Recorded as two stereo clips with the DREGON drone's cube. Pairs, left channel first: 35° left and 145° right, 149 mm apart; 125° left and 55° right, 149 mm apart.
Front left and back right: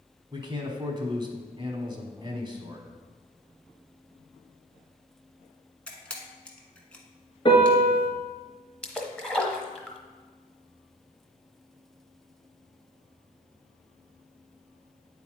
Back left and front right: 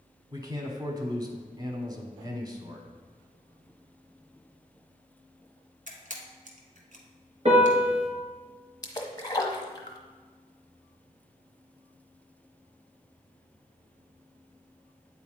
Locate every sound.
0.3 s a man speaking: 105° right, 1.3 m
5.9 s a camera shutter: 45° right, 1.2 m
7.5 s a piano: 15° right, 1.7 m
8.8 s a splash: 115° left, 0.9 m